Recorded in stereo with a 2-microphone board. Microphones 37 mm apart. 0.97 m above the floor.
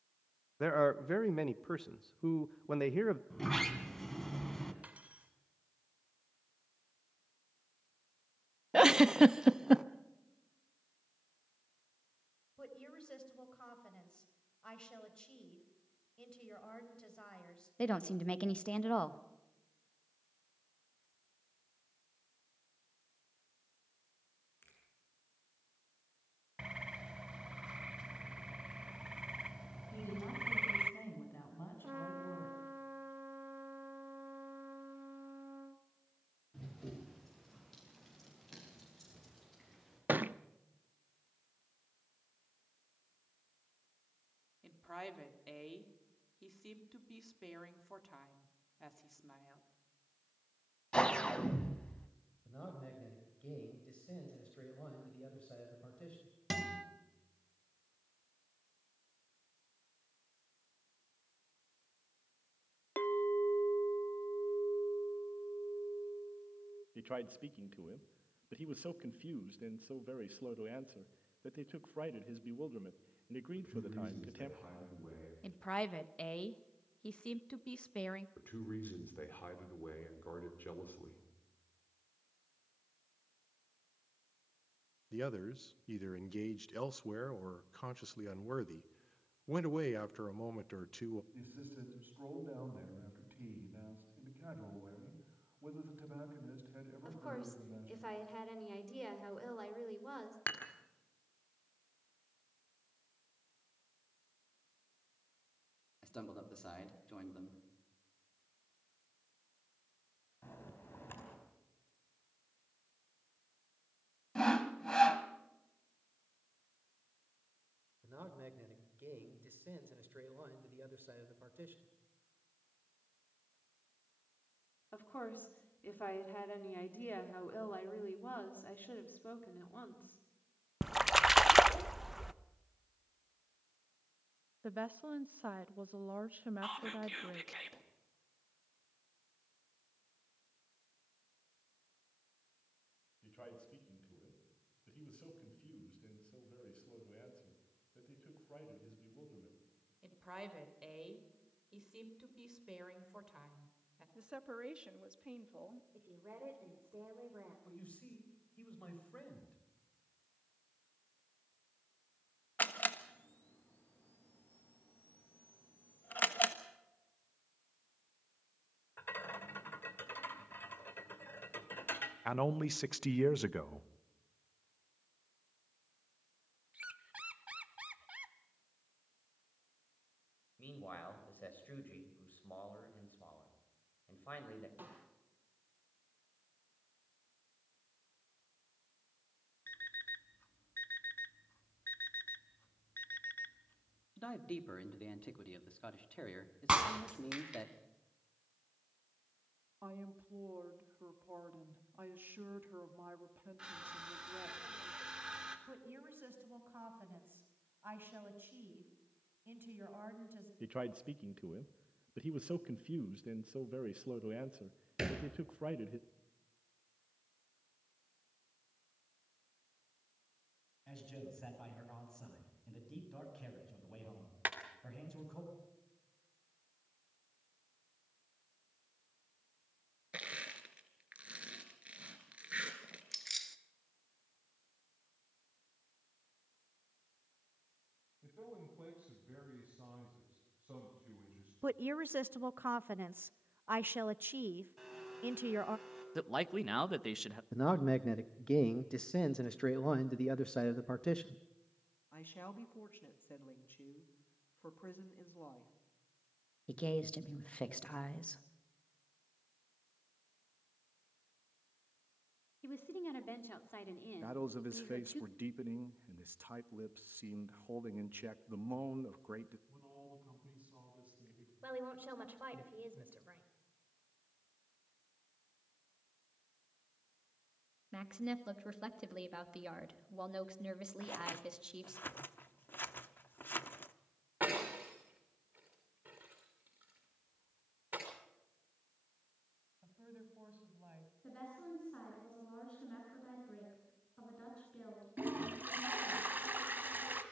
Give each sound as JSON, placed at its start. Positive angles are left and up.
{"t": 0.6, "sound": "a man speaking", "side_deg": 15, "distance_m": 0.5}
{"t": 3.3, "sound": "a sliding door", "side_deg": 10, "distance_m": 2.0}
{"t": 4.8, "sound": "cutlery clinking", "side_deg": -40, "distance_m": 2.5}
{"t": 8.7, "sound": "a giggle", "side_deg": -20, "distance_m": 0.6}
{"t": 12.6, "sound": "a woman speaking", "side_deg": 20, "distance_m": 4.0}
{"t": 17.8, "sound": "a woman speaking", "side_deg": 30, "distance_m": 1.0}
{"t": 24.6, "sound": "a finger snap", "side_deg": 85, "distance_m": 8.0}
{"t": 26.6, "sound": "a bird", "side_deg": -25, "distance_m": 0.8}
{"t": 29.9, "sound": "a woman speaking", "side_deg": 85, "distance_m": 7.5}
{"t": 31.8, "sound": "a trumpet", "side_deg": -80, "distance_m": 1.8}
{"t": 36.5, "sound": "running footsteps", "side_deg": 5, "distance_m": 6.5}
{"t": 40.1, "sound": "a thud", "side_deg": -60, "distance_m": 0.6}
{"t": 44.6, "sound": "a woman speaking", "side_deg": 5, "distance_m": 2.5}
{"t": 50.9, "sound": "a whoosh", "side_deg": 25, "distance_m": 1.8}
{"t": 52.5, "sound": "a man speaking", "side_deg": 35, "distance_m": 4.0}
{"t": 56.5, "sound": "a guitar", "side_deg": -5, "distance_m": 3.0}
{"t": 63.0, "sound": "a clink", "side_deg": 60, "distance_m": 0.9}
{"t": 67.0, "sound": "a man speaking", "side_deg": -40, "distance_m": 1.2}
{"t": 73.6, "sound": "a man speaking", "side_deg": -30, "distance_m": 9.0}
{"t": 75.4, "sound": "a woman speaking", "side_deg": 30, "distance_m": 1.0}
{"t": 78.4, "sound": "a man speaking", "side_deg": 60, "distance_m": 3.0}
{"t": 85.1, "sound": "a man speaking", "side_deg": 10, "distance_m": 0.6}
{"t": 91.3, "sound": "a man speaking", "side_deg": -60, "distance_m": 6.0}
{"t": 97.0, "sound": "a woman speaking", "side_deg": 5, "distance_m": 3.5}
{"t": 100.5, "sound": "dishes clattering", "side_deg": 55, "distance_m": 1.9}
{"t": 106.0, "sound": "a man speaking", "side_deg": 20, "distance_m": 3.0}
{"t": 110.4, "sound": "a bell", "side_deg": 85, "distance_m": 4.5}
{"t": 114.3, "sound": "sawing", "side_deg": 20, "distance_m": 1.6}
{"t": 118.0, "sound": "a man speaking", "side_deg": -75, "distance_m": 3.5}
{"t": 124.9, "sound": "a woman speaking", "side_deg": 60, "distance_m": 3.0}
{"t": 130.8, "sound": "a splash", "side_deg": -5, "distance_m": 0.8}
{"t": 134.6, "sound": "a woman speaking", "side_deg": -50, "distance_m": 0.7}
{"t": 136.6, "sound": "whispering", "side_deg": -5, "distance_m": 2.0}
{"t": 143.2, "sound": "a man speaking", "side_deg": 30, "distance_m": 7.0}
{"t": 150.0, "sound": "a woman speaking", "side_deg": -15, "distance_m": 4.0}
{"t": 154.2, "sound": "a woman speaking", "side_deg": -30, "distance_m": 1.7}
{"t": 155.9, "sound": "a woman speaking", "side_deg": -55, "distance_m": 3.5}
{"t": 157.7, "sound": "a man speaking", "side_deg": 40, "distance_m": 5.5}
{"t": 162.6, "sound": "a camera shutter", "side_deg": 55, "distance_m": 1.4}
{"t": 169.0, "sound": "a rattle", "side_deg": 75, "distance_m": 1.5}
{"t": 172.2, "sound": "a man speaking", "side_deg": 0, "distance_m": 0.7}
{"t": 176.7, "sound": "a squeak", "side_deg": -40, "distance_m": 1.0}
{"t": 180.6, "sound": "a man speaking", "side_deg": 55, "distance_m": 4.5}
{"t": 184.8, "sound": "a pop", "side_deg": -55, "distance_m": 5.5}
{"t": 189.7, "sound": "an alarm clock", "side_deg": 80, "distance_m": 1.0}
{"t": 194.2, "sound": "a man speaking", "side_deg": 30, "distance_m": 1.8}
{"t": 196.7, "sound": "breaking glass", "side_deg": -30, "distance_m": 4.5}
{"t": 199.8, "sound": "a woman speaking", "side_deg": -65, "distance_m": 2.0}
{"t": 203.6, "sound": "crushing", "side_deg": -20, "distance_m": 3.0}
{"t": 205.7, "sound": "a woman speaking", "side_deg": -75, "distance_m": 5.0}
{"t": 210.6, "sound": "a man speaking", "side_deg": -30, "distance_m": 0.8}
{"t": 215.0, "sound": "a thud", "side_deg": -15, "distance_m": 3.0}
{"t": 220.9, "sound": "a man speaking", "side_deg": 15, "distance_m": 7.5}
{"t": 224.4, "sound": "a clap", "side_deg": -55, "distance_m": 3.0}
{"t": 230.1, "sound": "crushing", "side_deg": -40, "distance_m": 2.5}
{"t": 233.1, "sound": "keys jangling", "side_deg": 5, "distance_m": 1.3}
{"t": 238.2, "sound": "a man speaking", "side_deg": -40, "distance_m": 7.0}
{"t": 241.6, "sound": "a woman speaking", "side_deg": -70, "distance_m": 0.6}
{"t": 244.8, "sound": "a blender", "side_deg": -10, "distance_m": 6.0}
{"t": 246.2, "sound": "a man speaking", "side_deg": -10, "distance_m": 0.7}
{"t": 247.5, "sound": "a man speaking", "side_deg": 20, "distance_m": 0.7}
{"t": 252.1, "sound": "a woman speaking", "side_deg": 70, "distance_m": 1.9}
{"t": 256.7, "sound": "a woman speaking", "side_deg": 40, "distance_m": 1.3}
{"t": 262.6, "sound": "a woman speaking", "side_deg": 80, "distance_m": 1.9}
{"t": 264.2, "sound": "a man speaking", "side_deg": -70, "distance_m": 0.9}
{"t": 269.7, "sound": "a man speaking", "side_deg": -40, "distance_m": 8.5}
{"t": 271.6, "sound": "a woman speaking", "side_deg": -55, "distance_m": 3.0}
{"t": 277.9, "sound": "a woman speaking", "side_deg": -20, "distance_m": 1.9}
{"t": 281.0, "sound": "scissors", "side_deg": 65, "distance_m": 0.8}
{"t": 284.4, "sound": "breaking glass", "side_deg": -55, "distance_m": 5.0}
{"t": 289.8, "sound": "a woman speaking", "side_deg": -50, "distance_m": 5.5}
{"t": 291.2, "sound": "a woman speaking", "side_deg": 35, "distance_m": 9.0}
{"t": 295.2, "sound": "a toilet flushing", "side_deg": -60, "distance_m": 2.0}